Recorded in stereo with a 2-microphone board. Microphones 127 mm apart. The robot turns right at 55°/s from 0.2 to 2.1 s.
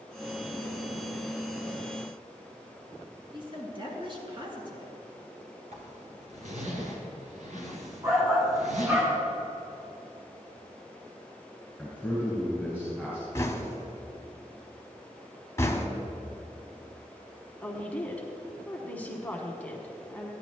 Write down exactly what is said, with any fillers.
He's so devilish positive. And further with this aspect. Oh, he did? Or at least he thought he did.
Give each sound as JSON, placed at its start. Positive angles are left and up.
{"t": 3.3, "sound": "a woman speaking", "side_deg": -40, "distance_m": 2.5}
{"t": 5.7, "sound": "a zipper", "side_deg": -65, "distance_m": 2.5}
{"t": 8.0, "sound": "a shout", "side_deg": -25, "distance_m": 1.4}
{"t": 11.8, "sound": "a man speaking", "side_deg": -10, "distance_m": 3.0}
{"t": 13.3, "sound": "knocking", "side_deg": 20, "distance_m": 0.9}
{"t": 17.6, "sound": "a woman speaking", "side_deg": 10, "distance_m": 1.2}